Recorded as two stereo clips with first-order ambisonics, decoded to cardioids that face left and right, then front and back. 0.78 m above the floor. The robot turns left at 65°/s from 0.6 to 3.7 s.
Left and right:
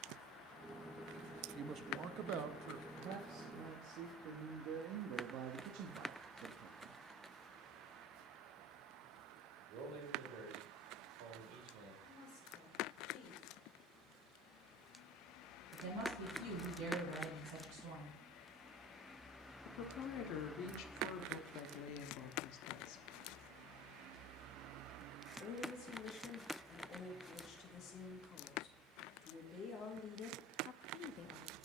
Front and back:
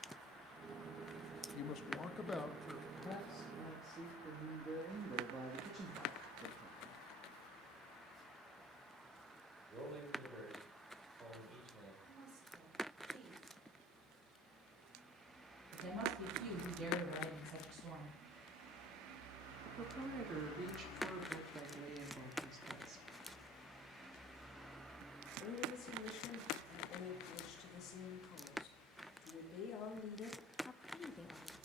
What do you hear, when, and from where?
1.5 s a man speaking: 25° right, 0.6 m; by 2.9 s 110° right, 0.6 m
3.0 s a man speaking: 65° right, 1.0 m; by 7.0 s 110° right, 1.0 m
9.7 s a man speaking: 105° right, 3 m
12.0 s a woman speaking: 135° left, 3 m
15.7 s a woman speaking: 130° right, 5 m
19.6 s a woman speaking: 115° left, 1.3 m
25.4 s a woman speaking: 40° left, 1.5 m
30.6 s a woman speaking: 70° left, 0.6 m